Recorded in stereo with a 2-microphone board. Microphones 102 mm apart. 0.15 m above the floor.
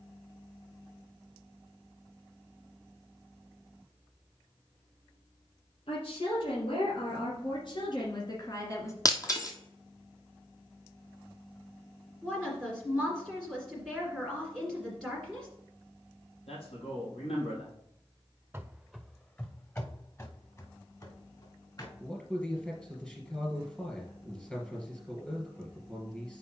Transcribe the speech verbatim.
Our children, where are our poor children? Was the cry that was. One of those monsters was to bear her off into the darkness? That's the goal. Remember that. What were the effects of the Chicago fire and the San Francisco earthquake upon these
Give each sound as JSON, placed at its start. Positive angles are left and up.
{"t": 5.9, "sound": "a woman speaking", "side_deg": 65, "distance_m": 3.0}
{"t": 9.1, "sound": "breaking glass", "side_deg": 35, "distance_m": 1.0}
{"t": 12.2, "sound": "a woman speaking", "side_deg": 5, "distance_m": 2.0}
{"t": 16.5, "sound": "a man speaking", "side_deg": 75, "distance_m": 3.5}
{"t": 18.5, "sound": "running footsteps", "side_deg": -20, "distance_m": 0.7}
{"t": 22.0, "sound": "a man speaking", "side_deg": 10, "distance_m": 3.0}